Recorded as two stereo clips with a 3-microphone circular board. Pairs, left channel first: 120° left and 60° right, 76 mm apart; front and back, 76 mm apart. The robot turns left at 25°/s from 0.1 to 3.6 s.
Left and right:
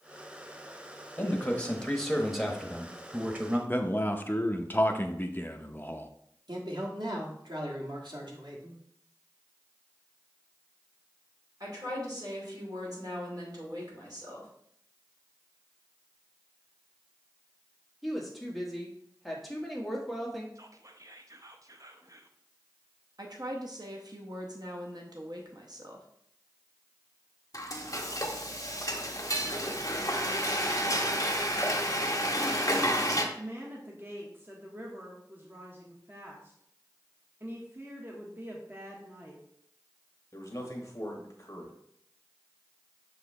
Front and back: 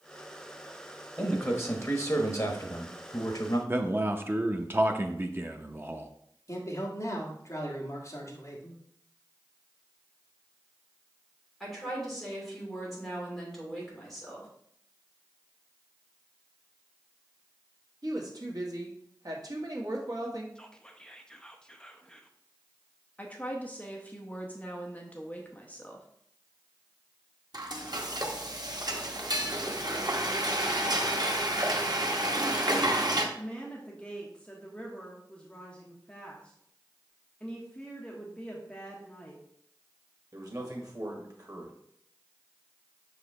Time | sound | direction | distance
1.2 | a man speaking | 60° left | 1.1 m
3.7 | a man speaking | 155° left | 0.6 m
6.5 | a man speaking | 45° right | 1.5 m
11.6 | a woman speaking | 85° right | 3 m
18.0 | a woman speaking | 150° right | 1.4 m
20.6 | whispering | 75° right | 0.5 m
23.2 | a woman speaking | 65° right | 0.7 m
27.5 | frying | 160° left | 0.8 m
33.4 | a woman speaking | 55° right | 1.0 m
40.3 | a man speaking | 155° left | 1.5 m